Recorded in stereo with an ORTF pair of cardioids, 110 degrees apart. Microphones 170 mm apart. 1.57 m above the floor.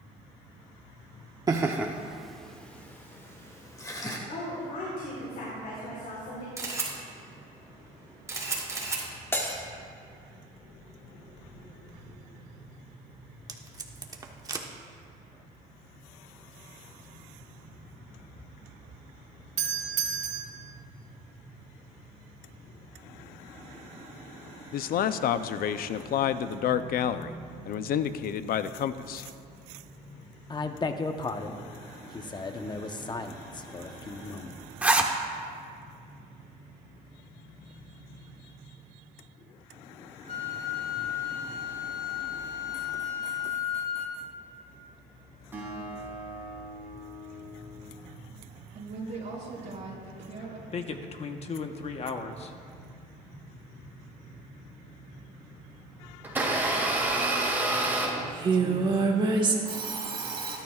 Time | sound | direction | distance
1.5 | laughter | 20° right | 0.7 m
4.3 | a woman speaking | 65° left | 4 m
6.6 | a camera shutter | 20° right | 4 m
9.3 | breaking glass | 15° left | 2 m
13.5 | tape being pulled | 20° right | 1.2 m
19.6 | a doorbell | 45° right | 1.6 m
24.7 | a man speaking | 60° left | 0.6 m
30.5 | a man speaking | 25° left | 0.9 m
34.8 | a zipper | 10° right | 1.1 m
40.3 | a flute | 45° left | 2.0 m
45.5 | a guitar | 15° right | 4.5 m
48.7 | a woman speaking | 45° right | 5 m
50.7 | a man speaking | 40° left | 1.1 m
56.2 | a blender | 10° right | 3 m
58.2 | singing | 30° right | 1.5 m
59.6 | an alarm clock | 35° right | 3 m